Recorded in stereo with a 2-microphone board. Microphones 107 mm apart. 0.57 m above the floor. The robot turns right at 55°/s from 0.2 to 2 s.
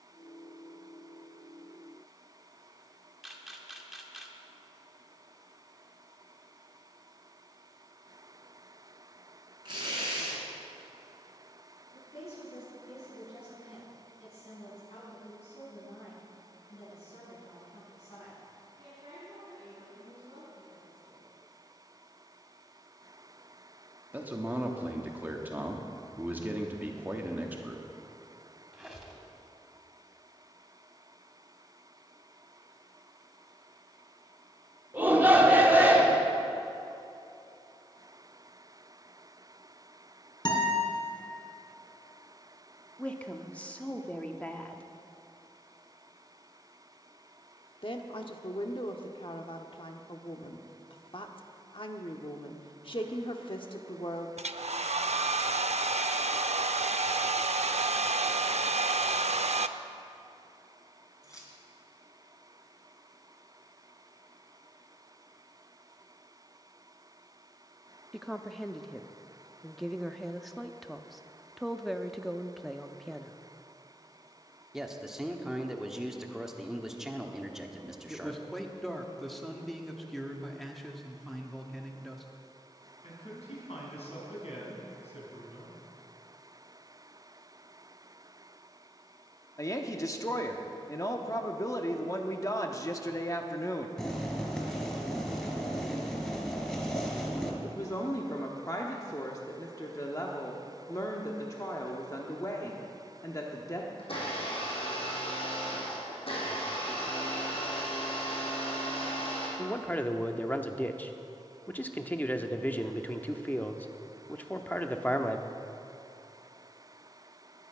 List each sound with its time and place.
3.2 s a camera shutter: 5° right (ahead or behind), 1.5 m
9.7 s tearing paper: 45° right (ahead or behind), 3.5 m
11.9 s a woman speaking: 75° left (ahead or behind), 6.5 m
18.8 s a woman speaking: 50° right (ahead or behind), 6 m
24.1 s a man speaking: 15° right (ahead or behind), 1.2 m
28.7 s a squeak: centre (ahead or behind), 2 m
34.9 s a shout: 20° right (ahead or behind), 1.8 m
40.5 s a guitar: 45° left (ahead or behind), 2.5 m
43.0 s a woman speaking: 10° left (ahead or behind), 0.9 m
47.8 s a woman speaking: 50° left (ahead or behind), 1.1 m
54.4 s a hair dryer: 80° right, 0.5 m
61.2 s keys jangling: 30° left (ahead or behind), 3 m
68.1 s a woman speaking: centre (ahead or behind), 0.6 m
74.7 s a man speaking: 5° right (ahead or behind), 1.2 m
78.1 s a man speaking: centre (ahead or behind), 1.3 m
83.0 s a man speaking: 70° left (ahead or behind), 4 m
89.6 s a woman speaking: 30° left (ahead or behind), 1.0 m
94.0 s boiling: 10° left (ahead or behind), 3 m
97.6 s a woman speaking: 30° left (ahead or behind), 1.1 m
104.0 s a blender: 55° left (ahead or behind), 4 m
109.6 s a man speaking: 15° left (ahead or behind), 0.8 m